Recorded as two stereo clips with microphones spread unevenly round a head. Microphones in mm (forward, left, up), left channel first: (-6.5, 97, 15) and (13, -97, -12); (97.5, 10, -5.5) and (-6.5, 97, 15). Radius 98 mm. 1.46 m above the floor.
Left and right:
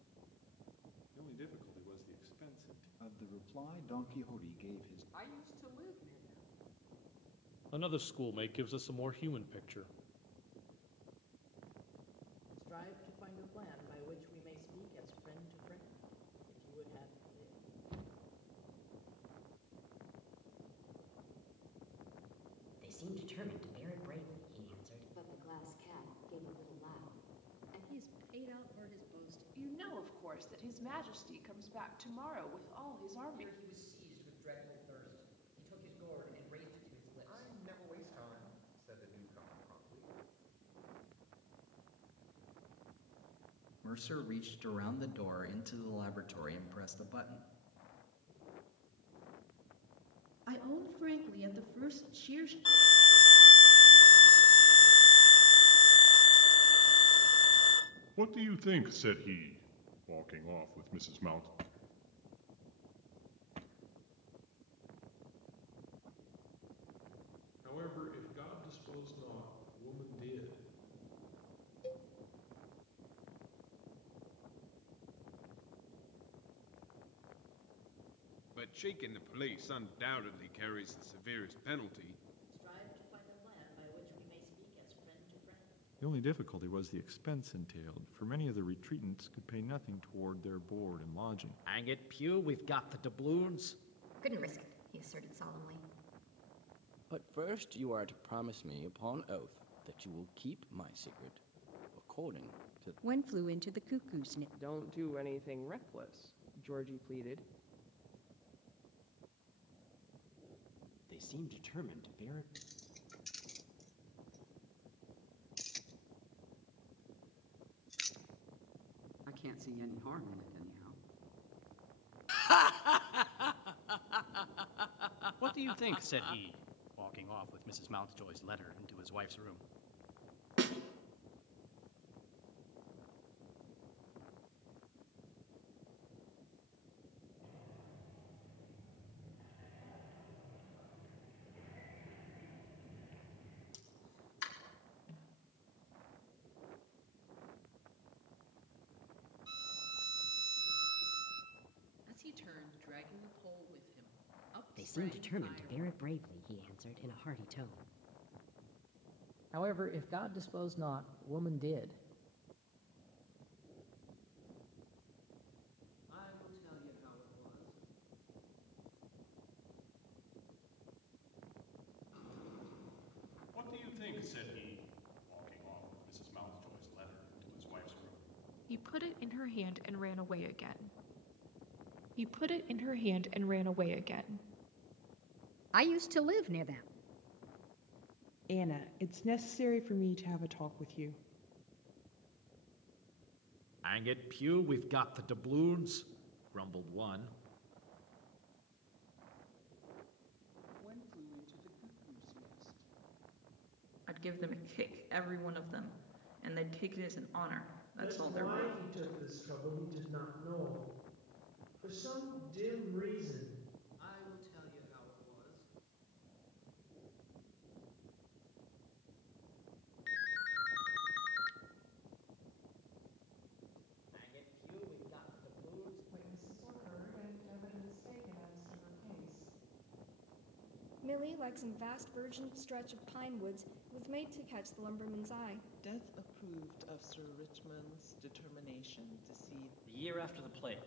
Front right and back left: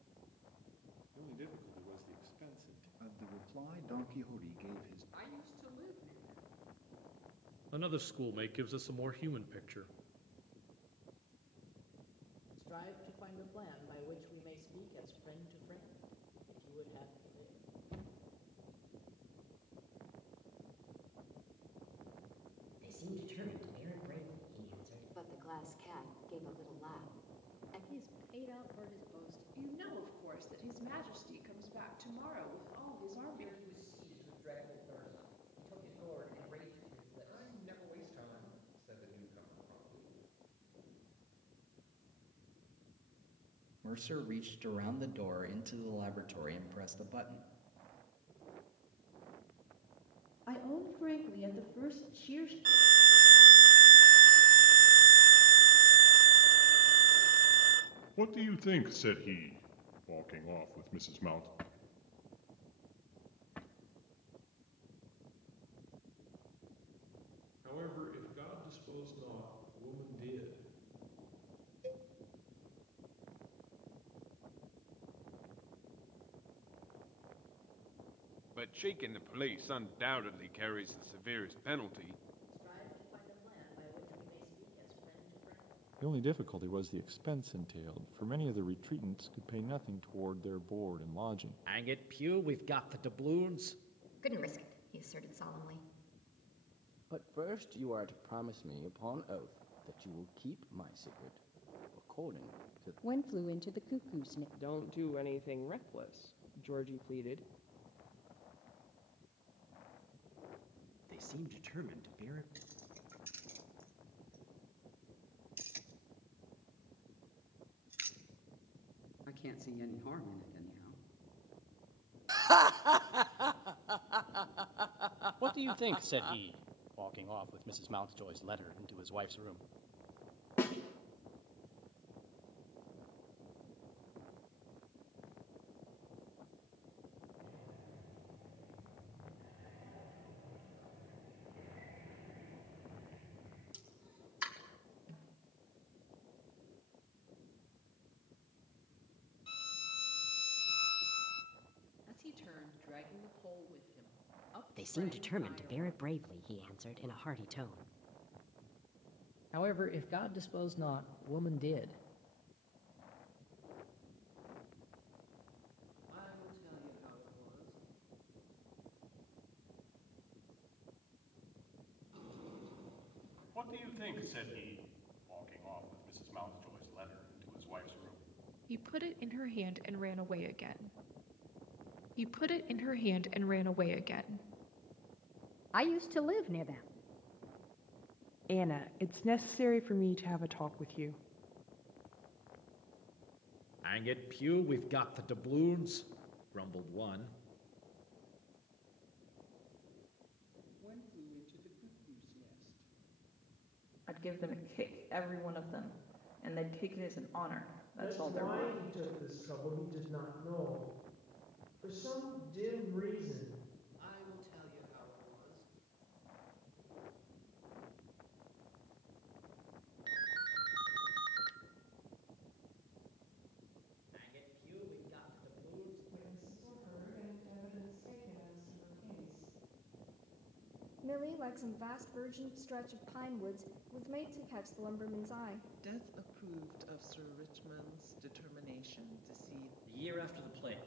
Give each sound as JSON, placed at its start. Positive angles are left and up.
{"t": 1.1, "sound": "a man speaking", "azimuth_deg": 130, "distance_m": 3.5}
{"t": 3.0, "sound": "a man speaking", "azimuth_deg": 155, "distance_m": 1.7}
{"t": 5.1, "sound": "a woman speaking", "azimuth_deg": 170, "distance_m": 5.0}
{"t": 7.7, "sound": "a man speaking", "azimuth_deg": 160, "distance_m": 1.0}
{"t": 12.6, "sound": "a man speaking", "azimuth_deg": 20, "distance_m": 2.5}
{"t": 17.9, "sound": "a cupboard door", "azimuth_deg": -150, "distance_m": 1.5}
{"t": 22.8, "sound": "a woman speaking", "azimuth_deg": -170, "distance_m": 7.5}
{"t": 25.1, "sound": "a woman speaking", "azimuth_deg": 50, "distance_m": 5.0}
{"t": 27.9, "sound": "a woman speaking", "azimuth_deg": -130, "distance_m": 3.0}
{"t": 29.6, "sound": "a woman speaking", "azimuth_deg": -170, "distance_m": 3.5}
{"t": 33.3, "sound": "a man speaking", "azimuth_deg": -135, "distance_m": 7.0}
{"t": 37.3, "sound": "a man speaking", "azimuth_deg": -160, "distance_m": 7.5}
{"t": 43.8, "sound": "a man speaking", "azimuth_deg": 115, "distance_m": 2.5}
{"t": 50.5, "sound": "a woman speaking", "azimuth_deg": -125, "distance_m": 3.5}
{"t": 52.6, "sound": "a violin", "azimuth_deg": 165, "distance_m": 0.5}
{"t": 58.2, "sound": "a man speaking", "azimuth_deg": -50, "distance_m": 1.1}
{"t": 61.6, "sound": "a drawer", "azimuth_deg": -130, "distance_m": 0.7}
{"t": 67.6, "sound": "a man speaking", "azimuth_deg": 135, "distance_m": 4.5}
{"t": 71.8, "sound": "a cowbell", "azimuth_deg": 155, "distance_m": 1.2}
{"t": 78.5, "sound": "a man speaking", "azimuth_deg": 60, "distance_m": 1.0}
{"t": 82.5, "sound": "a man speaking", "azimuth_deg": -145, "distance_m": 7.0}
{"t": 86.0, "sound": "a man speaking", "azimuth_deg": 90, "distance_m": 0.6}
{"t": 91.7, "sound": "a man speaking", "azimuth_deg": 130, "distance_m": 1.0}
{"t": 94.2, "sound": "a woman speaking", "azimuth_deg": -45, "distance_m": 1.9}
{"t": 97.1, "sound": "a man speaking", "azimuth_deg": -150, "distance_m": 0.6}
{"t": 103.0, "sound": "a woman speaking", "azimuth_deg": -100, "distance_m": 0.6}
{"t": 104.6, "sound": "a woman speaking", "azimuth_deg": 5, "distance_m": 0.6}
{"t": 111.0, "sound": "a woman speaking", "azimuth_deg": 165, "distance_m": 1.5}
{"t": 112.5, "sound": "keys jangling", "azimuth_deg": 165, "distance_m": 0.7}
{"t": 119.3, "sound": "a man speaking", "azimuth_deg": -65, "distance_m": 2.0}
{"t": 122.3, "sound": "laughter", "azimuth_deg": 75, "distance_m": 0.8}
{"t": 125.4, "sound": "a man speaking", "azimuth_deg": 85, "distance_m": 0.8}
{"t": 130.6, "sound": "a snare drum", "azimuth_deg": -120, "distance_m": 1.8}
{"t": 137.4, "sound": "breathing", "azimuth_deg": 175, "distance_m": 10.0}
{"t": 143.7, "sound": "a pop", "azimuth_deg": 60, "distance_m": 4.5}
{"t": 145.1, "sound": "a snare drum", "azimuth_deg": 140, "distance_m": 6.0}
{"t": 149.5, "sound": "a violin", "azimuth_deg": -20, "distance_m": 1.4}
{"t": 152.1, "sound": "a woman speaking", "azimuth_deg": -125, "distance_m": 3.0}
{"t": 154.7, "sound": "a woman speaking", "azimuth_deg": 50, "distance_m": 0.9}
{"t": 159.5, "sound": "a man speaking", "azimuth_deg": -10, "distance_m": 0.8}
{"t": 166.1, "sound": "a man speaking", "azimuth_deg": 130, "distance_m": 3.0}
{"t": 172.1, "sound": "a sliding door", "azimuth_deg": 95, "distance_m": 4.5}
{"t": 173.6, "sound": "a man speaking", "azimuth_deg": 65, "distance_m": 9.5}
{"t": 178.7, "sound": "a woman speaking", "azimuth_deg": 120, "distance_m": 0.7}
{"t": 182.2, "sound": "a woman speaking", "azimuth_deg": -25, "distance_m": 0.9}
{"t": 185.7, "sound": "a woman speaking", "azimuth_deg": -125, "distance_m": 0.6}
{"t": 188.5, "sound": "a woman speaking", "azimuth_deg": 40, "distance_m": 0.7}
{"t": 193.8, "sound": "a man speaking", "azimuth_deg": -65, "distance_m": 1.1}
{"t": 200.8, "sound": "a woman speaking", "azimuth_deg": -155, "distance_m": 3.5}
{"t": 204.1, "sound": "a woman speaking", "azimuth_deg": -120, "distance_m": 2.0}
{"t": 208.0, "sound": "a woman speaking", "azimuth_deg": -135, "distance_m": 6.5}
{"t": 214.0, "sound": "a man speaking", "azimuth_deg": 130, "distance_m": 6.0}
{"t": 220.1, "sound": "a ringtone", "azimuth_deg": 95, "distance_m": 1.0}
{"t": 224.1, "sound": "a man speaking", "azimuth_deg": 170, "distance_m": 7.0}
{"t": 226.1, "sound": "a woman speaking", "azimuth_deg": -160, "distance_m": 7.0}
{"t": 231.0, "sound": "a woman speaking", "azimuth_deg": -145, "distance_m": 1.8}
{"t": 235.8, "sound": "a woman speaking", "azimuth_deg": 155, "distance_m": 1.9}
{"t": 239.9, "sound": "a man speaking", "azimuth_deg": 180, "distance_m": 3.0}